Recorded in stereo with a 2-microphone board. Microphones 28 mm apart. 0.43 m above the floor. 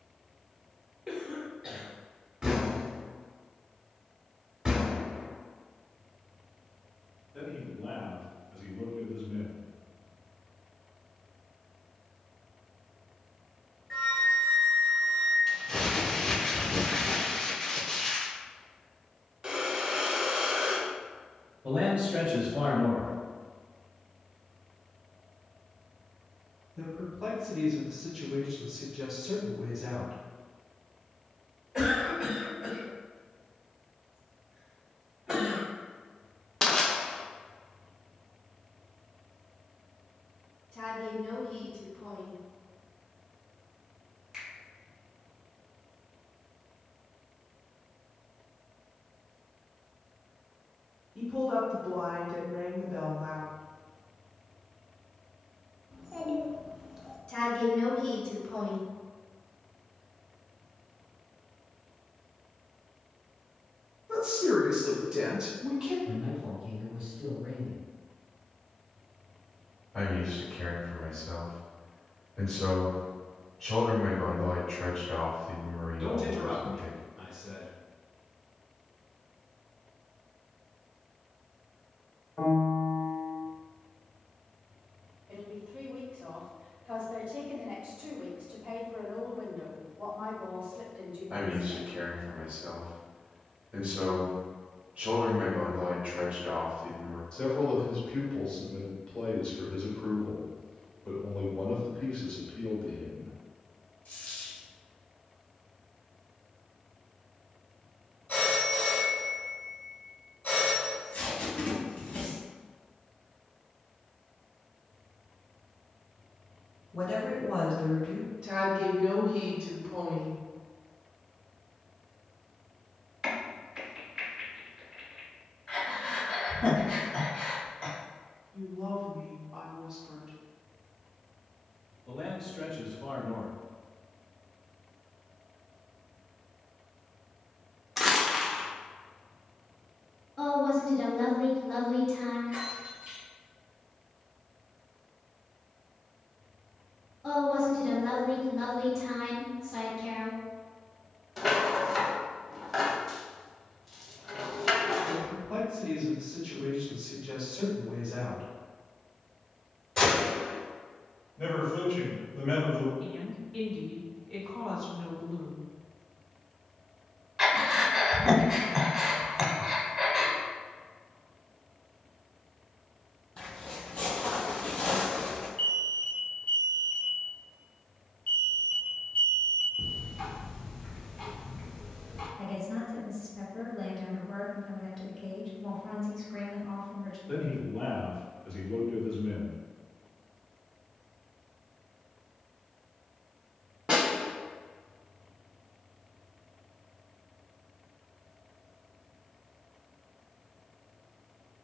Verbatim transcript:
Then he laughed as he looked at his men. The land stretches far north. The perplexities of the situation suggest certain ways out. Tad gave no heed to the coin. He pulled up the blind and rang the bell loud. Tad gave no heed to the coin. But seriously, Dent, we can't... When nightfall came, it was still raining. I'm used to caring for myself. And so, shouldering my bundle, I trudged off the marine Don't interrupt me, pick. I said. It'll be three weeks off, because they're taking the next two weeks to pay for an old window, what my boss slipped into by I'm mistake. used to caring for myself. And so, shouldering my bundle, I trudged off the marine... Several of his pupils submitted plays for his approval, but only one of the pieces appealed to him. Whatever it was, the review... Tad gave no heed to the pony. You love me, I whispered. The land stretches far north. Oh, wasn't it a lovely, lovely time? Oh, wasn't it a lovely, lovely time? Sighed Carol. The perplexities of the situation suggest certain ways out. Never flinching, the men of the... And, indeed, it caused no gloom. I guess not, said Missus Pepper, laying down her work and coming up to the cage, while Phronsie scrambling off from her... Then he laughed as he looked at his men.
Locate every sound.
1.1 s a cough: 20° right (ahead or behind), 1.0 m
2.4 s knocking: 25° right (ahead or behind), 0.8 m
7.3 s a man speaking: 10° left (ahead or behind), 1.4 m
13.9 s a flute: 5° left (ahead or behind), 1.0 m
15.5 s crumpling: 20° left (ahead or behind), 0.5 m
19.4 s breathing: 35° right (ahead or behind), 0.5 m
21.6 s a man speaking: 45° right (ahead or behind), 1.7 m
26.8 s a man speaking: 10° right (ahead or behind), 1.0 m
31.7 s a cough: 20° right (ahead or behind), 2.0 m
36.6 s crushing: 20° left (ahead or behind), 0.5 m
40.7 s a woman speaking: 40° left (ahead or behind), 1.7 m
44.3 s a finger snap: 20° right (ahead or behind), 1.7 m
51.1 s a woman speaking: 15° right (ahead or behind), 1.2 m
55.9 s a child speaking: 15° right (ahead or behind), 0.5 m
57.3 s a woman speaking: 30° left (ahead or behind), 0.8 m
64.1 s a woman speaking: 25° right (ahead or behind), 1.0 m
66.0 s a man speaking: 35° right (ahead or behind), 1.9 m
69.9 s a man speaking: 10° left (ahead or behind), 1.6 m
76.0 s a man speaking: 15° right (ahead or behind), 1.1 m
82.4 s a piano: 35° left (ahead or behind), 0.8 m
85.3 s a woman speaking: 50° right (ahead or behind), 1.8 m
91.3 s a man speaking: 50° right (ahead or behind), 1.4 m
97.3 s a man speaking: 35° left (ahead or behind), 1.0 m
104.0 s a dropped coin: 60° left (ahead or behind), 0.9 m
108.3 s a phone ringing: 65° left (ahead or behind), 1.5 m
110.9 s tape being pulled: 65° left (ahead or behind), 1.0 m
116.9 s a woman speaking: 55° left (ahead or behind), 2.0 m
118.4 s a woman speaking: 30° right (ahead or behind), 1.8 m
123.2 s a crack: 20° right (ahead or behind), 0.6 m
125.7 s breathing: 35° left (ahead or behind), 1.4 m
128.5 s a woman speaking: 20° right (ahead or behind), 0.8 m
132.1 s a man speaking: 15° left (ahead or behind), 0.9 m
138.0 s crumpling: centre (ahead or behind), 0.6 m
140.4 s a woman speaking: 20° left (ahead or behind), 0.8 m
142.5 s a bell: 55° right (ahead or behind), 1.9 m
147.2 s a woman speaking: 5° right (ahead or behind), 1.0 m
151.4 s a rattle: centre (ahead or behind), 0.5 m
155.1 s a man speaking: 35° right (ahead or behind), 1.7 m
160.0 s a gunshot: 25° left (ahead or behind), 1.4 m
161.4 s a man speaking: 45° left (ahead or behind), 1.4 m
163.0 s a woman speaking: 10° left (ahead or behind), 1.0 m
167.4 s breathing: 20° right (ahead or behind), 0.5 m
173.4 s footsteps: 30° left (ahead or behind), 1.0 m; by 175.5 s 65° left (ahead or behind), 1.1 m
175.6 s an alarm: 45° left (ahead or behind), 0.7 m
179.8 s ticking: 10° left (ahead or behind), 0.8 m
182.4 s a woman speaking: 10° left (ahead or behind), 0.9 m
187.3 s a man speaking: 30° left (ahead or behind), 1.1 m
193.9 s a snare drum: 35° right (ahead or behind), 1.5 m